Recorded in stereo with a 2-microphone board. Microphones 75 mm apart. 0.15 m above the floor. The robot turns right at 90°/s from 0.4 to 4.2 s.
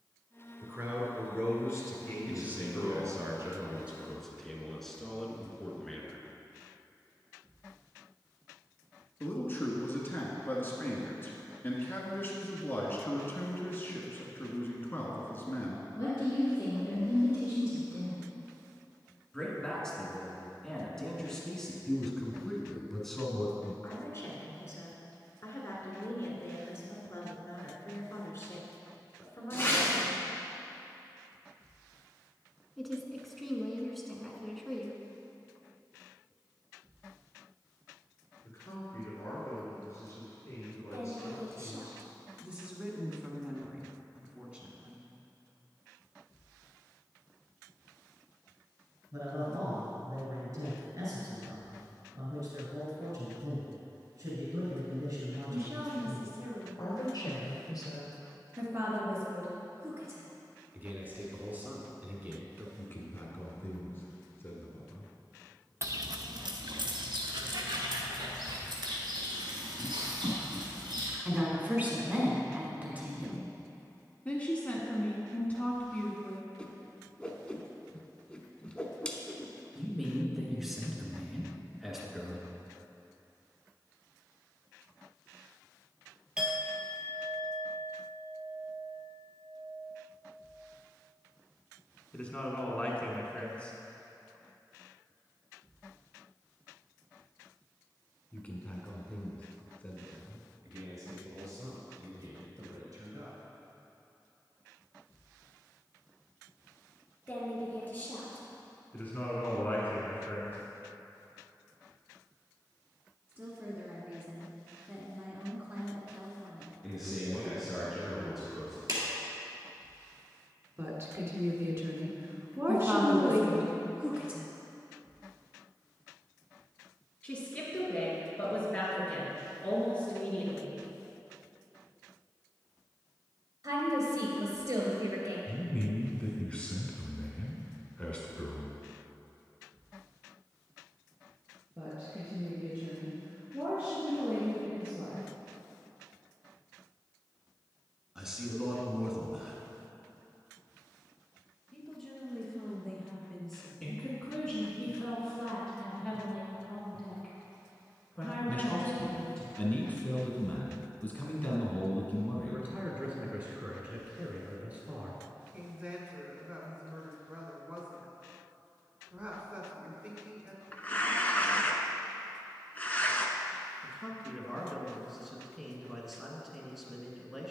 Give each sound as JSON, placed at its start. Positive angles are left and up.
{"t": 0.6, "sound": "a man speaking", "azimuth_deg": -55, "distance_m": 1.7}
{"t": 2.3, "sound": "a man speaking", "azimuth_deg": -165, "distance_m": 1.4}
{"t": 9.2, "sound": "a man speaking", "side_deg": 30, "distance_m": 1.3}
{"t": 15.9, "sound": "a woman speaking", "side_deg": 40, "distance_m": 2.0}
{"t": 19.3, "sound": "a man speaking", "side_deg": 10, "distance_m": 1.8}
{"t": 21.9, "sound": "a man speaking", "side_deg": 5, "distance_m": 1.3}
{"t": 23.8, "sound": "a woman speaking", "side_deg": 40, "distance_m": 1.6}
{"t": 29.5, "sound": "a whoosh", "side_deg": 35, "distance_m": 1.8}
{"t": 32.8, "sound": "a woman speaking", "side_deg": 0, "distance_m": 1.2}
{"t": 38.4, "sound": "a man speaking", "side_deg": 45, "distance_m": 2.5}
{"t": 40.9, "sound": "a woman speaking", "side_deg": -40, "distance_m": 1.6}
{"t": 42.4, "sound": "a woman speaking", "side_deg": -20, "distance_m": 1.3}
{"t": 49.1, "sound": "a man speaking", "side_deg": -55, "distance_m": 2.5}
{"t": 55.5, "sound": "a woman speaking", "side_deg": -40, "distance_m": 2.0}
{"t": 56.8, "sound": "a woman speaking", "side_deg": 65, "distance_m": 2.5}
{"t": 58.6, "sound": "a woman speaking", "side_deg": -45, "distance_m": 2.5}
{"t": 60.7, "sound": "a man speaking", "side_deg": -25, "distance_m": 1.1}
{"t": 62.8, "sound": "a man speaking", "side_deg": 35, "distance_m": 1.5}
{"t": 65.8, "sound": "footsteps", "side_deg": -40, "distance_m": 0.5}
{"t": 71.2, "sound": "a woman speaking", "side_deg": -25, "distance_m": 1.7}
{"t": 74.2, "sound": "a woman speaking", "side_deg": 20, "distance_m": 1.1}
{"t": 76.6, "sound": "a whoosh", "side_deg": 15, "distance_m": 0.8}
{"t": 79.8, "sound": "a man speaking", "side_deg": -5, "distance_m": 1.7}
{"t": 86.4, "sound": "a clink", "side_deg": -15, "distance_m": 1.6}
{"t": 92.1, "sound": "a man speaking", "side_deg": 15, "distance_m": 1.0}
{"t": 98.3, "sound": "a man speaking", "side_deg": 20, "distance_m": 1.2}
{"t": 100.6, "sound": "a man speaking", "side_deg": -55, "distance_m": 3.0}
{"t": 107.3, "sound": "a woman speaking", "side_deg": 25, "distance_m": 2.5}
{"t": 108.9, "sound": "a man speaking", "side_deg": 25, "distance_m": 1.5}
{"t": 113.3, "sound": "a woman speaking", "side_deg": -30, "distance_m": 1.2}
{"t": 116.8, "sound": "a man speaking", "side_deg": -5, "distance_m": 1.8}
{"t": 118.9, "sound": "a clap", "side_deg": -60, "distance_m": 1.9}
{"t": 120.8, "sound": "a woman speaking", "side_deg": -40, "distance_m": 1.4}
{"t": 122.7, "sound": "a woman speaking", "side_deg": -20, "distance_m": 1.0}
{"t": 127.2, "sound": "a woman speaking", "side_deg": 20, "distance_m": 2.5}
{"t": 133.6, "sound": "a woman speaking", "side_deg": -60, "distance_m": 2.0}
{"t": 135.5, "sound": "a man speaking", "side_deg": 15, "distance_m": 1.4}
{"t": 141.8, "sound": "a woman speaking", "side_deg": -25, "distance_m": 2.0}
{"t": 148.2, "sound": "a man speaking", "side_deg": -10, "distance_m": 1.4}
{"t": 151.7, "sound": "a woman speaking", "side_deg": 5, "distance_m": 2.5}
{"t": 153.8, "sound": "a woman speaking", "side_deg": 10, "distance_m": 1.8}
{"t": 158.5, "sound": "a man speaking", "side_deg": 25, "distance_m": 1.5}
{"t": 162.5, "sound": "a man speaking", "side_deg": -30, "distance_m": 1.2}
{"t": 165.5, "sound": "a woman speaking", "side_deg": -25, "distance_m": 1.3}
{"t": 170.7, "sound": "tearing paper", "side_deg": 25, "distance_m": 0.7}
{"t": 173.8, "sound": "a man speaking", "side_deg": -5, "distance_m": 1.7}